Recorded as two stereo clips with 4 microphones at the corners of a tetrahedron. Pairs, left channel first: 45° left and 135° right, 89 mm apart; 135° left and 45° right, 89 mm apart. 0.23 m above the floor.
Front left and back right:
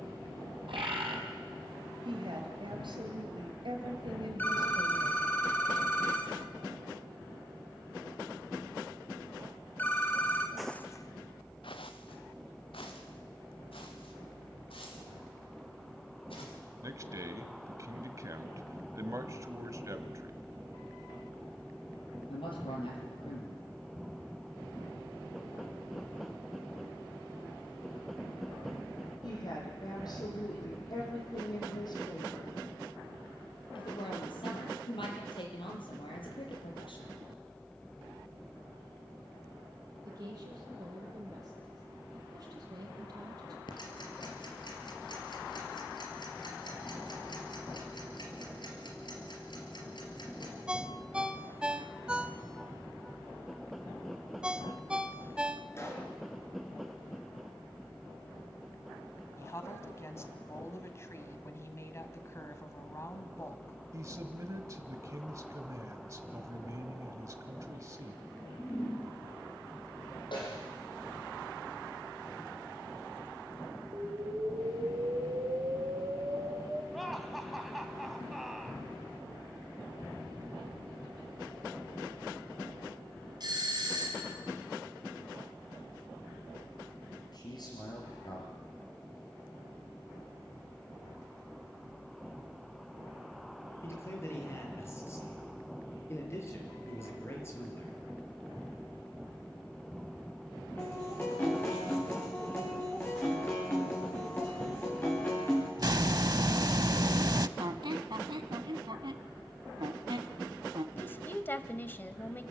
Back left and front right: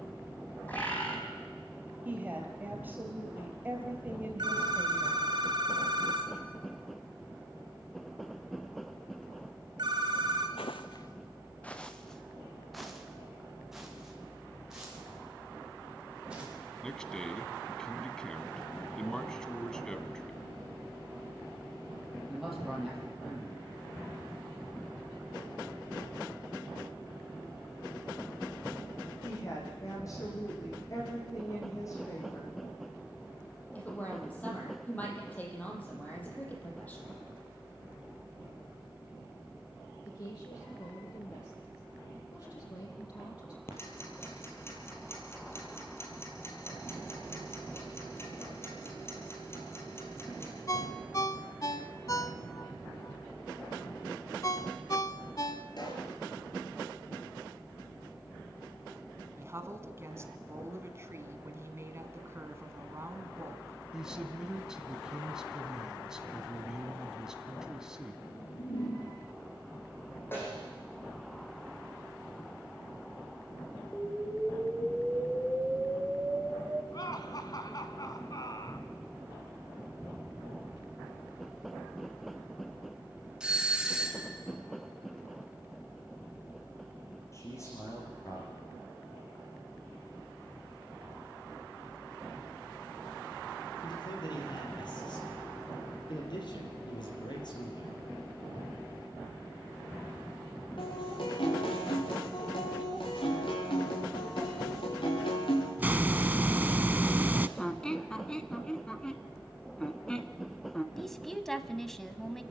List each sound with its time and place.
0.7 s a bird: 155° right, 4.5 m
2.0 s a woman speaking: 115° right, 3.5 m
4.4 s a phone ringing: 25° right, 2 m
10.6 s footsteps: 140° left, 0.9 m; by 16.6 s 35° left, 9 m
16.8 s a man speaking: 150° right, 1.4 m
22.3 s a man speaking: 45° left, 8 m
29.2 s a woman speaking: 85° left, 9 m
33.8 s a woman speaking: 65° left, 6 m
40.0 s a woman speaking: 175° left, 6.5 m
43.7 s ticking: 75° left, 4 m
50.7 s a ringtone: 150° left, 1.0 m
55.8 s a pop: 100° left, 4.5 m
59.4 s a woman speaking: straight ahead, 1.8 m
63.9 s a man speaking: 125° right, 1.2 m
68.2 s a whoosh: 115° left, 8.5 m
70.3 s a snare drum: 70° left, 8 m
73.9 s an explosion: 135° right, 3.5 m
76.9 s laughter: 135° left, 2.5 m
83.4 s a doorbell: 125° right, 3 m
87.3 s a man speaking: 80° left, 5 m
93.8 s a man speaking: 105° left, 6 m
100.8 s a guitar: 115° left, 6 m
105.8 s a hiss: 110° right, 0.6 m
107.6 s a squeak: 145° right, 1.0 m
111.0 s a woman speaking: 55° left, 1.1 m